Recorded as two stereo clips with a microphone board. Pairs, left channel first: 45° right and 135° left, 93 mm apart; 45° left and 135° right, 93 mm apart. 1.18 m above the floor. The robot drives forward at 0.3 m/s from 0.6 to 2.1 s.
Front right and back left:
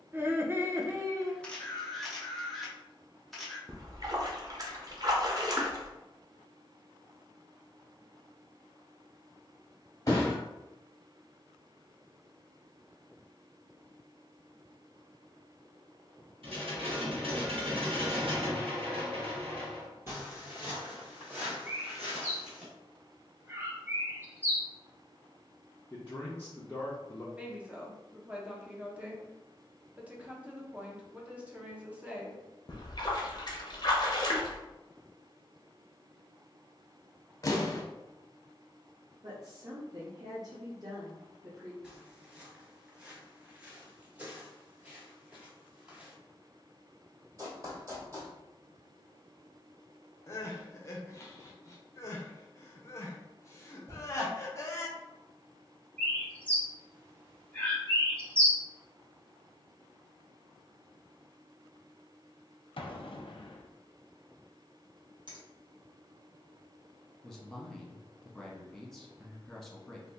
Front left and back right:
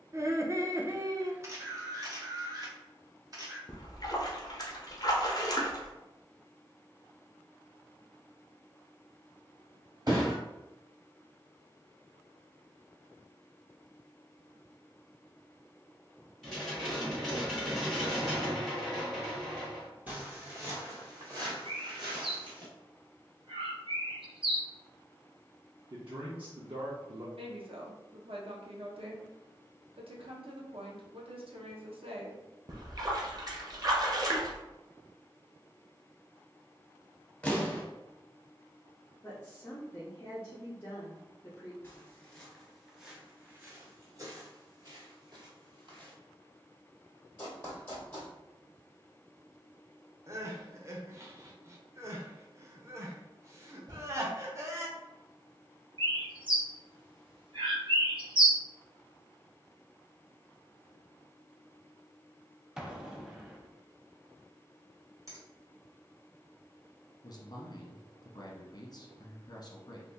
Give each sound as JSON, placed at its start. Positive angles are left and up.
{"t": 0.1, "sound": "laughter", "azimuth_deg": -175, "distance_m": 0.5}
{"t": 1.4, "sound": "a camera shutter", "azimuth_deg": -115, "distance_m": 0.7}
{"t": 3.7, "sound": "a splash", "azimuth_deg": 90, "distance_m": 0.7}
{"t": 10.1, "sound": "a thud", "azimuth_deg": -95, "distance_m": 1.2}
{"t": 16.4, "sound": "dishes clattering", "azimuth_deg": 135, "distance_m": 1.3}
{"t": 20.1, "sound": "footsteps", "azimuth_deg": 170, "distance_m": 1.3}
{"t": 21.6, "sound": "a bird", "azimuth_deg": -160, "distance_m": 0.9}
{"t": 25.9, "sound": "a man speaking", "azimuth_deg": -120, "distance_m": 0.7}
{"t": 27.4, "sound": "a woman speaking", "azimuth_deg": -150, "distance_m": 0.8}
{"t": 32.7, "sound": "a splash", "azimuth_deg": -90, "distance_m": 0.7}
{"t": 37.4, "sound": "an explosion", "azimuth_deg": -25, "distance_m": 0.6}
{"t": 39.2, "sound": "a woman speaking", "azimuth_deg": 105, "distance_m": 0.7}
{"t": 41.8, "sound": "footsteps", "azimuth_deg": 65, "distance_m": 1.2}
{"t": 47.4, "sound": "running footsteps", "azimuth_deg": 110, "distance_m": 1.5}
{"t": 50.3, "sound": "crying", "azimuth_deg": -90, "distance_m": 0.5}
{"t": 53.9, "sound": "a toilet flushing", "azimuth_deg": -165, "distance_m": 0.8}
{"t": 56.0, "sound": "a bird", "azimuth_deg": -120, "distance_m": 1.0}
{"t": 62.8, "sound": "an explosion", "azimuth_deg": -50, "distance_m": 0.5}
{"t": 65.3, "sound": "a finger snap", "azimuth_deg": 170, "distance_m": 1.5}
{"t": 67.2, "sound": "a man speaking", "azimuth_deg": 40, "distance_m": 0.8}